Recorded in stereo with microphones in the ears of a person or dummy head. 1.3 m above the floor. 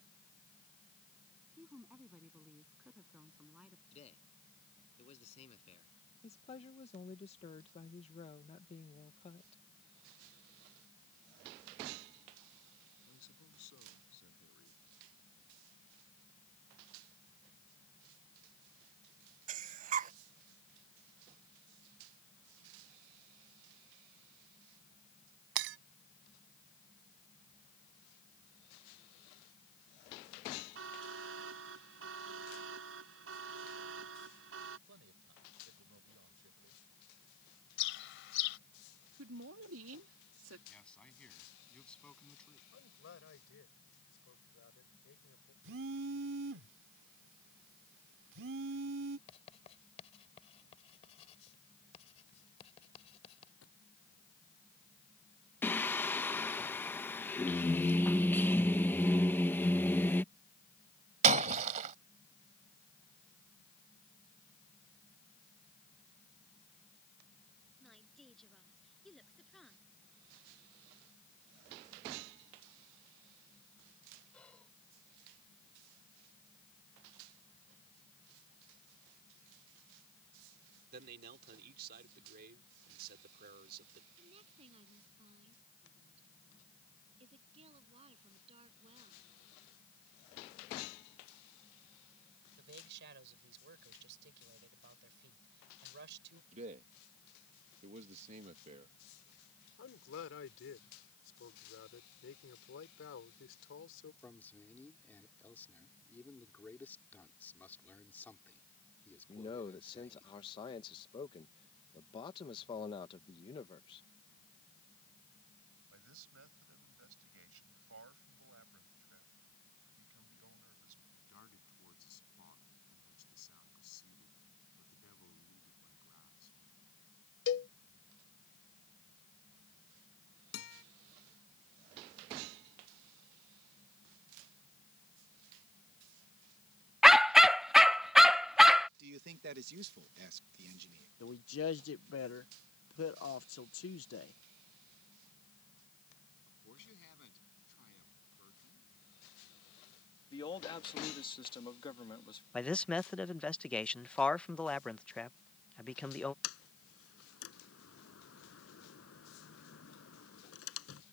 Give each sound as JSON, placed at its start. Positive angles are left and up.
{"t": 1.6, "sound": "a woman speaking", "side_deg": -5}
{"t": 3.9, "sound": "a man speaking", "side_deg": 40}
{"t": 6.2, "sound": "a woman speaking", "side_deg": 35}
{"t": 13.1, "sound": "a man speaking", "side_deg": 80}
{"t": 19.5, "sound": "breathing", "side_deg": -40}
{"t": 25.6, "sound": "breaking glass", "side_deg": -75}
{"t": 30.8, "sound": "a buzzer", "side_deg": -80}
{"t": 34.9, "sound": "a man speaking", "side_deg": -75}
{"t": 37.8, "sound": "a bird", "side_deg": 70}
{"t": 39.2, "sound": "a woman speaking", "side_deg": -80}
{"t": 40.7, "sound": "a man speaking", "side_deg": 5}
{"t": 42.7, "sound": "a man speaking", "side_deg": 85}
{"t": 45.6, "sound": "a phone buzzing", "side_deg": -65}
{"t": 49.3, "sound": "writing", "side_deg": 40}
{"t": 53.6, "sound": "a thud", "side_deg": 75}
{"t": 55.6, "sound": "singing", "side_deg": 10}
{"t": 61.2, "sound": "breaking glass", "side_deg": -45}
{"t": 67.8, "sound": "a woman speaking", "side_deg": 5}
{"t": 74.3, "sound": "whispering", "side_deg": 5}
{"t": 80.9, "sound": "a man speaking", "side_deg": -60}
{"t": 84.2, "sound": "a woman speaking", "side_deg": -35}
{"t": 92.6, "sound": "a man speaking", "side_deg": -70}
{"t": 96.5, "sound": "a man speaking", "side_deg": -40}
{"t": 99.8, "sound": "a man speaking", "side_deg": 80}
{"t": 104.2, "sound": "a man speaking", "side_deg": 10}
{"t": 109.3, "sound": "a man speaking", "side_deg": 30}
{"t": 115.9, "sound": "a man speaking", "side_deg": -90}
{"t": 121.1, "sound": "a man speaking", "side_deg": 80}
{"t": 127.5, "sound": "a cowbell", "side_deg": 70}
{"t": 130.5, "sound": "a guitar", "side_deg": 85}
{"t": 137.0, "sound": "a dog barking", "side_deg": -5}
{"t": 139.0, "sound": "a man speaking", "side_deg": -60}
{"t": 141.2, "sound": "a man speaking", "side_deg": 70}
{"t": 146.5, "sound": "a man speaking", "side_deg": 70}
{"t": 150.3, "sound": "a man speaking", "side_deg": 25}
{"t": 152.5, "sound": "a man speaking", "side_deg": 5}
{"t": 156.4, "sound": "a sliding door", "side_deg": 85}